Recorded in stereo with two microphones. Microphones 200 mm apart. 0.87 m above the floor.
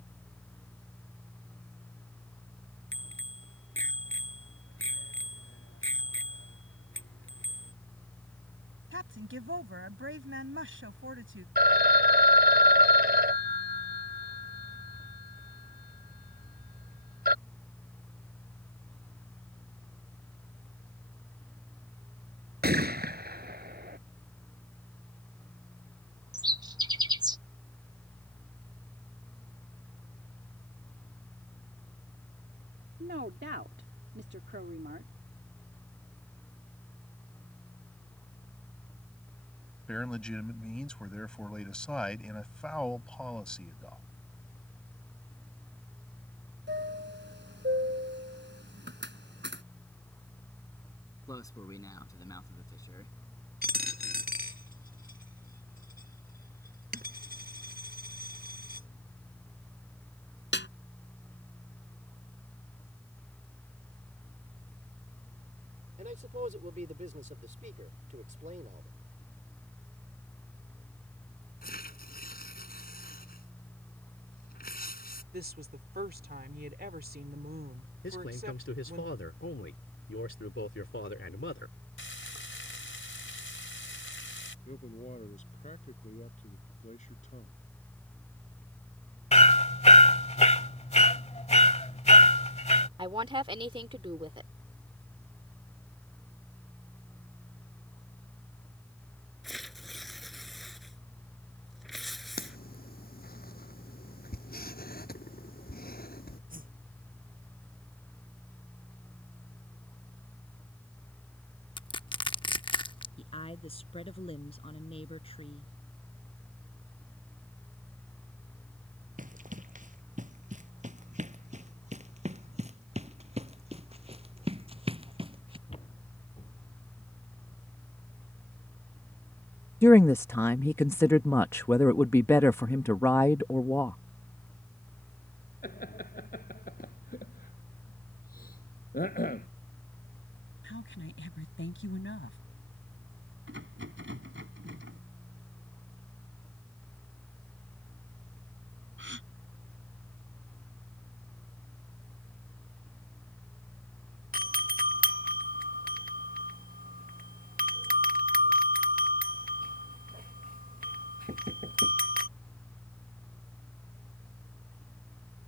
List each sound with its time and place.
2.9 s a bicycle bell: 90° left
8.9 s a woman speaking: 85° right
11.6 s a phone ringing: 50° right (ahead or behind)
22.6 s a gunshot: 55° right (ahead or behind)
26.3 s a bird: 20° right (ahead or behind)
33.0 s a woman speaking: 60° right (ahead or behind)
39.9 s a man speaking: 5° left (ahead or behind)
46.7 s a chime: 65° right (ahead or behind)
51.3 s a man speaking: 15° left (ahead or behind)
53.6 s a dropped coin: 50° right (ahead or behind)
60.5 s a snare drum: 65° left (ahead or behind)
66.0 s a man speaking: 40° right (ahead or behind)
71.6 s tearing paper: 50° left (ahead or behind)
75.3 s a woman speaking: 50° right (ahead or behind)
78.0 s a man speaking: 80° left
82.0 s frying: 80° left
84.7 s a man speaking: 35° left (ahead or behind)
89.3 s hammering: 35° left (ahead or behind)
93.0 s a woman speaking: 25° right (ahead or behind)
99.4 s tearing paper: centre (ahead or behind)
102.4 s writing: 50° left (ahead or behind)
106.5 s a whoosh: 45° right (ahead or behind)
111.8 s crushing: 25° left (ahead or behind)
113.2 s a woman speaking: 30° left (ahead or behind)
119.2 s running footsteps: 40° right (ahead or behind); by 125.6 s 25° right (ahead or behind)
125.7 s footsteps: 30° left (ahead or behind); by 129.3 s 15° left (ahead or behind)
129.8 s a woman speaking: 10° left (ahead or behind)
135.6 s laughter: 45° left (ahead or behind)
140.6 s a woman speaking: 75° left (ahead or behind)
143.5 s a rattle: 70° right (ahead or behind)
149.0 s a gasp: 75° right (ahead or behind)
154.3 s a doorbell: 45° right (ahead or behind)
161.3 s knocking: 40° right (ahead or behind)